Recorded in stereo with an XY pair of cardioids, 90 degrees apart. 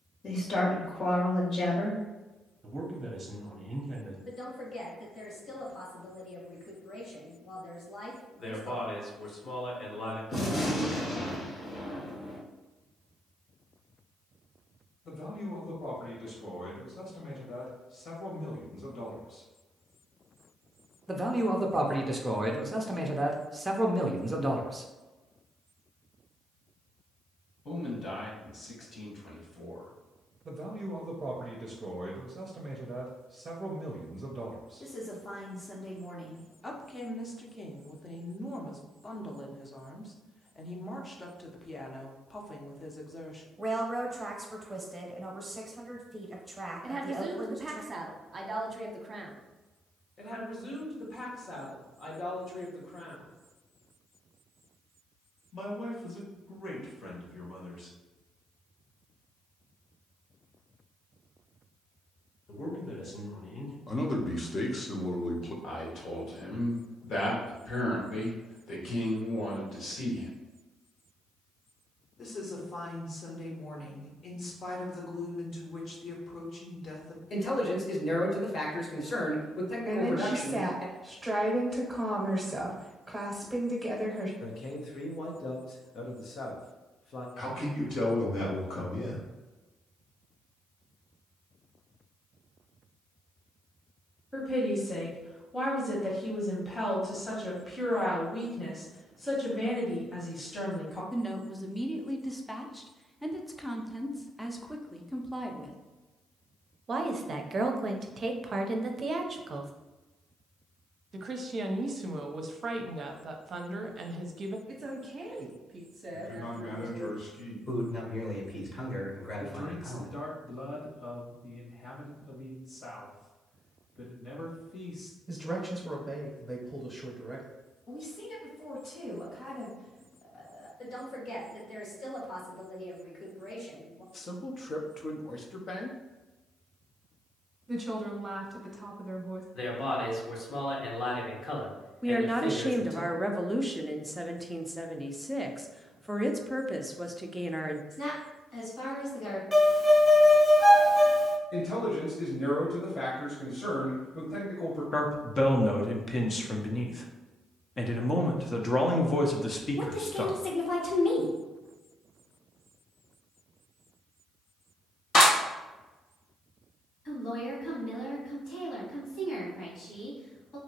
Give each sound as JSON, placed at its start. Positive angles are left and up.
{"t": 0.2, "sound": "a woman speaking", "azimuth_deg": 70, "distance_m": 1.6}
{"t": 2.6, "sound": "a man speaking", "azimuth_deg": -30, "distance_m": 0.8}
{"t": 4.2, "sound": "a woman speaking", "azimuth_deg": 60, "distance_m": 1.5}
{"t": 8.4, "sound": "a man speaking", "azimuth_deg": 60, "distance_m": 1.2}
{"t": 10.3, "sound": "a gunshot", "azimuth_deg": 45, "distance_m": 1.0}
{"t": 15.1, "sound": "a man speaking", "azimuth_deg": 65, "distance_m": 1.6}
{"t": 21.1, "sound": "a man speaking", "azimuth_deg": -15, "distance_m": 0.5}
{"t": 27.6, "sound": "a man speaking", "azimuth_deg": 55, "distance_m": 1.5}
{"t": 30.4, "sound": "a man speaking", "azimuth_deg": -40, "distance_m": 0.6}
{"t": 34.8, "sound": "a woman speaking", "azimuth_deg": 40, "distance_m": 0.8}
{"t": 36.6, "sound": "a woman speaking", "azimuth_deg": 30, "distance_m": 0.8}
{"t": 43.6, "sound": "a woman speaking", "azimuth_deg": -15, "distance_m": 1.0}
{"t": 46.8, "sound": "a woman speaking", "azimuth_deg": -35, "distance_m": 0.8}
{"t": 50.2, "sound": "a woman speaking", "azimuth_deg": 55, "distance_m": 1.1}
{"t": 55.5, "sound": "a man speaking", "azimuth_deg": 60, "distance_m": 1.4}
{"t": 62.5, "sound": "a man speaking", "azimuth_deg": 50, "distance_m": 1.1}
{"t": 63.9, "sound": "a man speaking", "azimuth_deg": 40, "distance_m": 0.8}
{"t": 65.6, "sound": "a man speaking", "azimuth_deg": 65, "distance_m": 1.4}
{"t": 72.2, "sound": "a woman speaking", "azimuth_deg": 55, "distance_m": 1.1}
{"t": 77.3, "sound": "a man speaking", "azimuth_deg": 45, "distance_m": 1.1}
{"t": 79.8, "sound": "a woman speaking", "azimuth_deg": -10, "distance_m": 0.9}
{"t": 84.4, "sound": "a man speaking", "azimuth_deg": 70, "distance_m": 0.8}
{"t": 87.4, "sound": "a man speaking", "azimuth_deg": 65, "distance_m": 1.6}
{"t": 94.3, "sound": "a woman speaking", "azimuth_deg": 25, "distance_m": 1.1}
{"t": 101.1, "sound": "a woman speaking", "azimuth_deg": 0, "distance_m": 0.6}
{"t": 106.9, "sound": "a woman speaking", "azimuth_deg": -45, "distance_m": 0.5}
{"t": 111.1, "sound": "a woman speaking", "azimuth_deg": -50, "distance_m": 0.6}
{"t": 114.7, "sound": "a woman speaking", "azimuth_deg": -45, "distance_m": 0.7}
{"t": 116.1, "sound": "a man speaking", "azimuth_deg": 60, "distance_m": 1.3}
{"t": 117.7, "sound": "a man speaking", "azimuth_deg": 50, "distance_m": 1.1}
{"t": 119.4, "sound": "a man speaking", "azimuth_deg": 60, "distance_m": 1.5}
{"t": 125.3, "sound": "a man speaking", "azimuth_deg": -20, "distance_m": 0.9}
{"t": 127.9, "sound": "a woman speaking", "azimuth_deg": 60, "distance_m": 1.6}
{"t": 130.8, "sound": "a woman speaking", "azimuth_deg": 70, "distance_m": 1.4}
{"t": 134.1, "sound": "a man speaking", "azimuth_deg": 50, "distance_m": 0.7}
{"t": 137.7, "sound": "a woman speaking", "azimuth_deg": -25, "distance_m": 1.1}
{"t": 139.6, "sound": "a man speaking", "azimuth_deg": 60, "distance_m": 1.2}
{"t": 142.0, "sound": "a woman speaking", "azimuth_deg": -5, "distance_m": 0.6}
{"t": 147.9, "sound": "a woman speaking", "azimuth_deg": 65, "distance_m": 1.7}
{"t": 149.5, "sound": "a violin", "azimuth_deg": 0, "distance_m": 0.5}
{"t": 151.5, "sound": "a man speaking", "azimuth_deg": 40, "distance_m": 1.1}
{"t": 154.9, "sound": "a man speaking", "azimuth_deg": 40, "distance_m": 0.7}
{"t": 159.8, "sound": "a woman speaking", "azimuth_deg": 55, "distance_m": 1.1}
{"t": 165.1, "sound": "a clap", "azimuth_deg": 65, "distance_m": 1.6}
{"t": 167.1, "sound": "a woman speaking", "azimuth_deg": 65, "distance_m": 1.9}